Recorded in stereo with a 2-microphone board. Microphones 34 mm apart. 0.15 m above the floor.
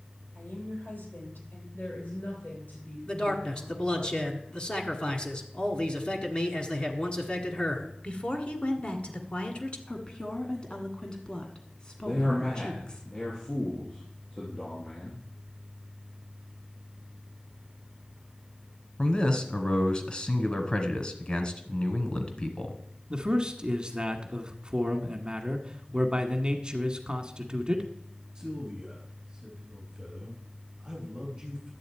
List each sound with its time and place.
0.3 s a woman speaking: 75° left (ahead or behind), 4 m
1.7 s a woman speaking: 60° left (ahead or behind), 2.5 m
3.1 s a man speaking: 30° left (ahead or behind), 1.5 m
8.0 s a woman speaking: 40° left (ahead or behind), 1.6 m
9.9 s a woman speaking: 25° left (ahead or behind), 1.2 m
12.0 s a man speaking: 30° left (ahead or behind), 2.5 m
19.0 s a man speaking: 30° left (ahead or behind), 1.2 m
23.1 s a man speaking: 25° right (ahead or behind), 1.1 m
28.4 s a man speaking: 15° right (ahead or behind), 3 m